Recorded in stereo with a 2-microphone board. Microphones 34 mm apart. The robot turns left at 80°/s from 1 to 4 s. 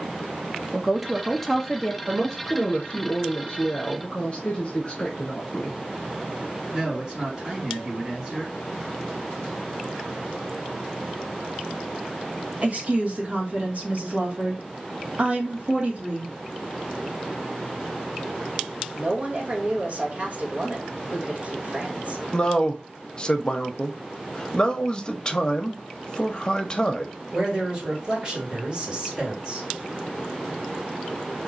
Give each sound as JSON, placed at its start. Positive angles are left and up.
{"t": 0.7, "sound": "a woman speaking", "side_deg": -5, "distance_m": 0.5}
{"t": 2.0, "sound": "a woman speaking", "azimuth_deg": -165, "distance_m": 0.9}
{"t": 6.7, "sound": "a man speaking", "side_deg": -25, "distance_m": 2.5}
{"t": 12.6, "sound": "a woman speaking", "side_deg": -45, "distance_m": 1.7}
{"t": 18.9, "sound": "a woman speaking", "side_deg": -40, "distance_m": 1.9}
{"t": 22.3, "sound": "a man speaking", "side_deg": 25, "distance_m": 0.6}
{"t": 27.3, "sound": "a man speaking", "side_deg": -25, "distance_m": 2.5}